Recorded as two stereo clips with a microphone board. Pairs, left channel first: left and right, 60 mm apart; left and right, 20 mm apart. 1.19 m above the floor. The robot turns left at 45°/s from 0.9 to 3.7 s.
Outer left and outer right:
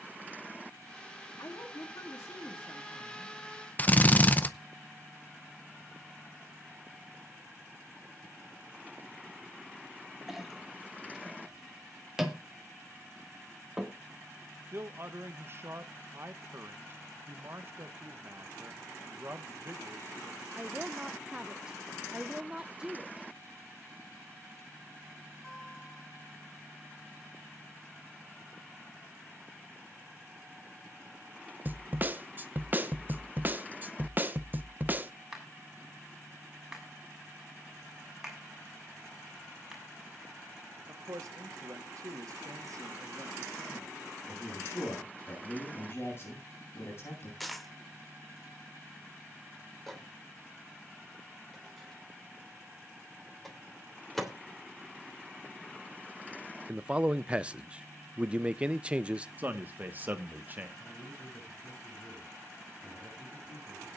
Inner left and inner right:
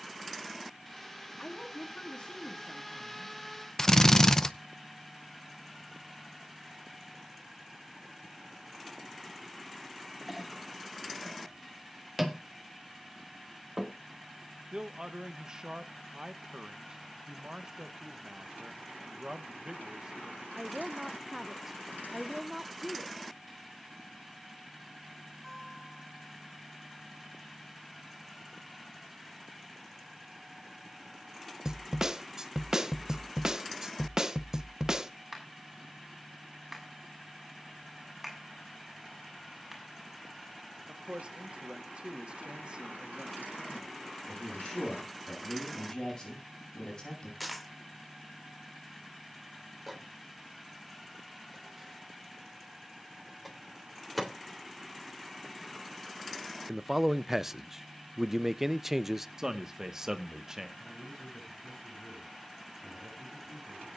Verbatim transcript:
hope you'll come to see me sometime. Still uttering his sharp, high purring, he marched up to his master and rubbed vigorously. I will not have it. I will not do it. Of course, intellect too is fancy and necessary. But we are sure that Lee and Jackson would attempt it. In the following passage, would you make any changes? Sonia's face suddenly changed. My needs are but a twisted word, and I hope you can keep it.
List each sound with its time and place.
1.4 s a woman speaking: 100° left, 2 m; by 3.3 s 10° left, 2 m
3.8 s a drill: 30° left (ahead or behind), 0.7 m
10.3 s a clink: 5° right (ahead or behind), 2 m
14.7 s a man speaking: 45° right (ahead or behind), 1.0 m
20.6 s a woman speaking: 15° right (ahead or behind), 0.6 m
25.4 s a guitar: 10° left (ahead or behind), 8.5 m
31.6 s a snare drum: 30° right (ahead or behind), 0.7 m
35.3 s a clap: 5° right (ahead or behind), 6.5 m
40.9 s a man speaking: 75° right (ahead or behind), 1.7 m
44.3 s a man speaking: 45° left (ahead or behind), 8 m
47.4 s a dropped coin: centre (ahead or behind), 1.3 m
49.9 s a microwave: 5° left (ahead or behind), 3 m
56.7 s a man speaking: 20° right (ahead or behind), 0.5 m
59.4 s a man speaking: 30° right (ahead or behind), 1.5 m
60.8 s a man speaking: 20° left (ahead or behind), 9.5 m